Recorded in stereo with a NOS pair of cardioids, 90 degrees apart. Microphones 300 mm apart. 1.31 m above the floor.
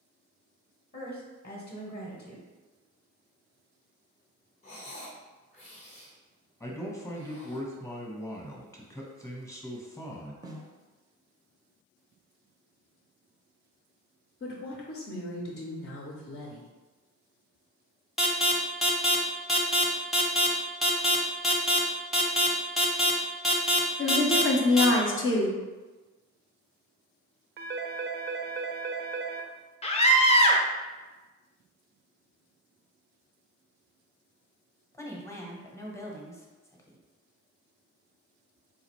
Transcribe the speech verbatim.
First, as to ingratitude. I don't find it worth my while to cut things so fine. But what was Mary to do now with Letty? There was a difference in the eyes, too. Plenty of land, but no buildings, said he.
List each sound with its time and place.
0.9 s a woman speaking: 20° left, 1.0 m
4.6 s breathing: 25° left, 1.0 m
6.6 s a man speaking: 10° left, 1.0 m
10.4 s a snare drum: 15° right, 0.6 m
14.4 s a woman speaking: 35° left, 0.7 m
18.2 s an alarm: straight ahead, 0.8 m
24.0 s a woman speaking: 45° left, 0.9 m
27.6 s a phone ringing: 35° right, 0.6 m
29.8 s a scream: 20° left, 0.8 m
34.9 s a woman speaking: 10° left, 0.9 m